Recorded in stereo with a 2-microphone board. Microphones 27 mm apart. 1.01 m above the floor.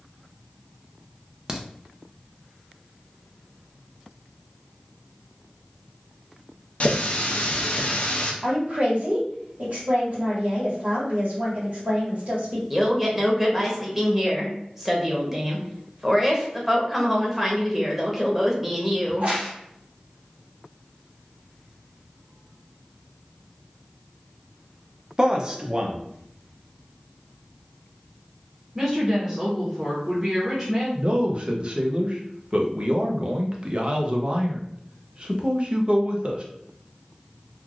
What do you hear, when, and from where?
1.5 s a crack: 20° right (ahead or behind), 0.5 m
6.8 s a running tap: 50° left (ahead or behind), 0.6 m
8.4 s a woman speaking: 80° right, 1.8 m
12.7 s a man speaking: 10° right (ahead or behind), 0.9 m
19.1 s a crack: 50° right (ahead or behind), 1.1 m
25.2 s a man speaking: 30° right (ahead or behind), 0.6 m
28.8 s a woman speaking: 25° right (ahead or behind), 1.0 m
30.9 s a man speaking: 40° right (ahead or behind), 0.6 m